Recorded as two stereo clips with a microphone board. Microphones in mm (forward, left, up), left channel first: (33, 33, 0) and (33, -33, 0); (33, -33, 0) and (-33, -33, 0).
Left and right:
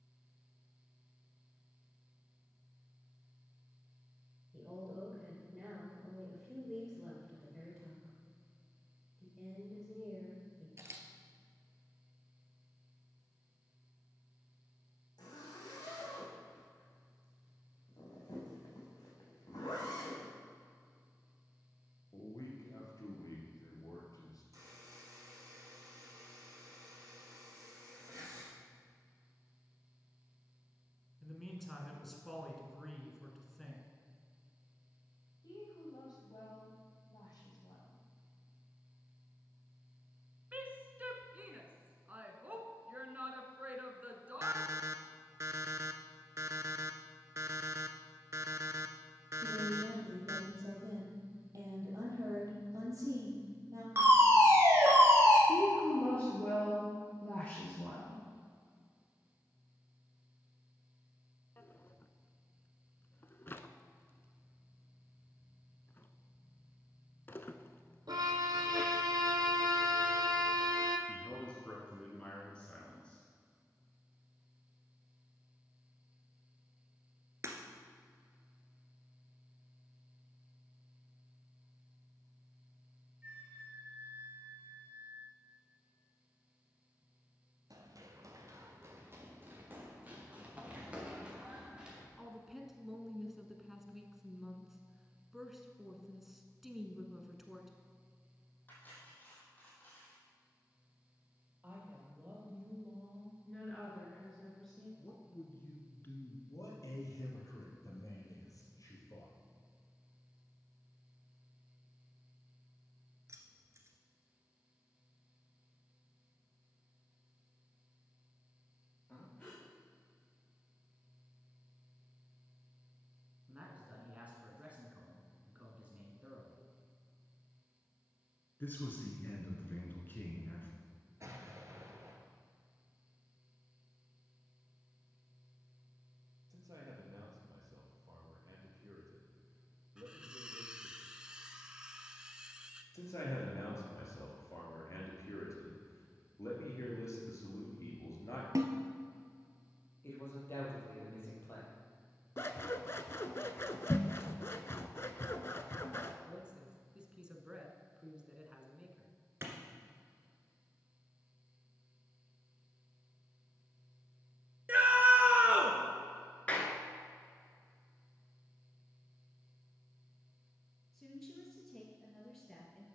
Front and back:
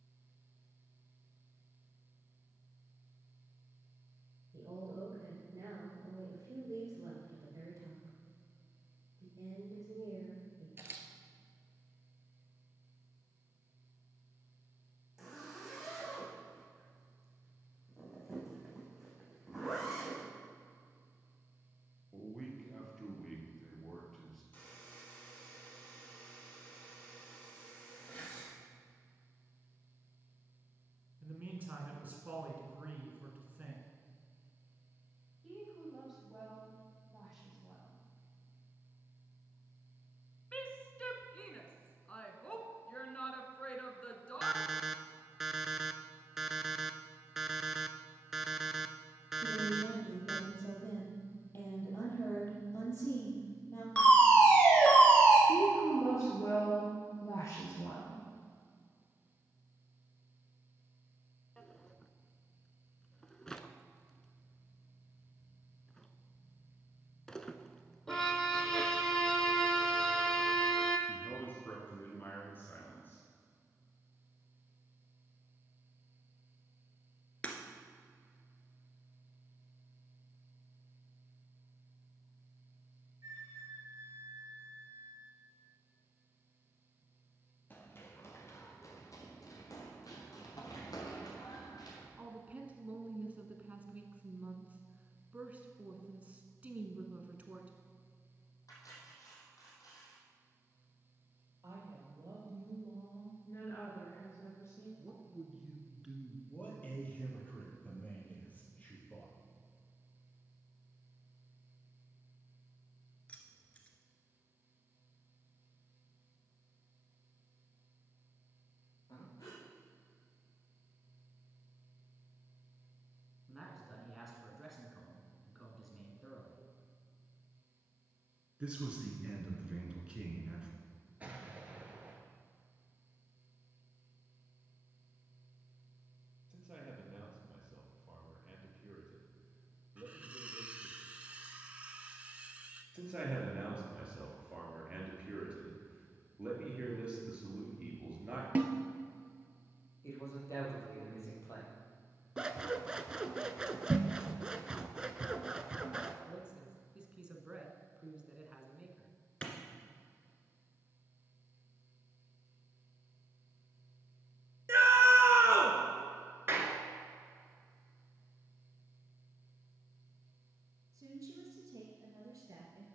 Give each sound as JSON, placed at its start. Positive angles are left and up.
{"t": 4.5, "sound": "a woman speaking", "azimuth_deg": -175, "distance_m": 3.0}
{"t": 10.8, "sound": "a camera shutter", "azimuth_deg": -130, "distance_m": 1.3}
{"t": 15.2, "sound": "a zipper", "azimuth_deg": 95, "distance_m": 4.0}
{"t": 22.1, "sound": "a man speaking", "azimuth_deg": 85, "distance_m": 2.5}
{"t": 24.5, "sound": "a buzzer", "azimuth_deg": -60, "distance_m": 4.0}
{"t": 31.2, "sound": "a man speaking", "azimuth_deg": 175, "distance_m": 1.7}
{"t": 35.4, "sound": "a woman speaking", "azimuth_deg": 90, "distance_m": 4.0}
{"t": 40.5, "sound": "a woman speaking", "azimuth_deg": -55, "distance_m": 1.3}
{"t": 44.4, "sound": "an alarm clock", "azimuth_deg": -95, "distance_m": 0.6}
{"t": 49.4, "sound": "a woman speaking", "azimuth_deg": -55, "distance_m": 3.5}
{"t": 54.0, "sound": "a fire alarm", "azimuth_deg": -65, "distance_m": 3.0}
{"t": 55.5, "sound": "a woman speaking", "azimuth_deg": 25, "distance_m": 3.0}
{"t": 61.6, "sound": "a drawer", "azimuth_deg": 70, "distance_m": 0.6}
{"t": 68.1, "sound": "a violin", "azimuth_deg": -85, "distance_m": 1.2}
{"t": 71.1, "sound": "a man speaking", "azimuth_deg": 30, "distance_m": 1.5}
{"t": 77.4, "sound": "breaking glass", "azimuth_deg": -65, "distance_m": 1.4}
{"t": 83.2, "sound": "a flute", "azimuth_deg": -150, "distance_m": 1.3}
{"t": 87.7, "sound": "running footsteps", "azimuth_deg": -60, "distance_m": 2.0}
{"t": 92.2, "sound": "a woman speaking", "azimuth_deg": -170, "distance_m": 1.1}
{"t": 98.7, "sound": "cutlery clinking", "azimuth_deg": 30, "distance_m": 3.0}
{"t": 101.6, "sound": "a woman speaking", "azimuth_deg": -145, "distance_m": 3.5}
{"t": 103.5, "sound": "a woman speaking", "azimuth_deg": 10, "distance_m": 2.5}
{"t": 105.0, "sound": "a man speaking", "azimuth_deg": 105, "distance_m": 1.5}
{"t": 106.5, "sound": "a man speaking", "azimuth_deg": 65, "distance_m": 3.5}
{"t": 113.3, "sound": "keys jangling", "azimuth_deg": -65, "distance_m": 1.4}
{"t": 119.1, "sound": "breathing", "azimuth_deg": 20, "distance_m": 3.5}
{"t": 123.5, "sound": "a man speaking", "azimuth_deg": -90, "distance_m": 1.6}
{"t": 128.6, "sound": "a man speaking", "azimuth_deg": 120, "distance_m": 2.0}
{"t": 131.2, "sound": "an explosion", "azimuth_deg": -115, "distance_m": 1.6}
{"t": 136.5, "sound": "a man speaking", "azimuth_deg": -110, "distance_m": 2.5}
{"t": 140.0, "sound": "cutlery clinking", "azimuth_deg": -145, "distance_m": 0.7}
{"t": 142.9, "sound": "a man speaking", "azimuth_deg": 110, "distance_m": 2.5}
{"t": 148.6, "sound": "a snare drum", "azimuth_deg": -115, "distance_m": 1.1}
{"t": 150.0, "sound": "a man speaking", "azimuth_deg": 35, "distance_m": 3.5}
{"t": 152.4, "sound": "scissors", "azimuth_deg": 110, "distance_m": 0.6}
{"t": 156.3, "sound": "a man speaking", "azimuth_deg": -135, "distance_m": 1.1}
{"t": 159.4, "sound": "a clap", "azimuth_deg": -65, "distance_m": 1.7}
{"t": 164.7, "sound": "a scream", "azimuth_deg": -150, "distance_m": 1.6}
{"t": 166.5, "sound": "a clap", "azimuth_deg": 145, "distance_m": 1.5}
{"t": 170.9, "sound": "a woman speaking", "azimuth_deg": 175, "distance_m": 2.0}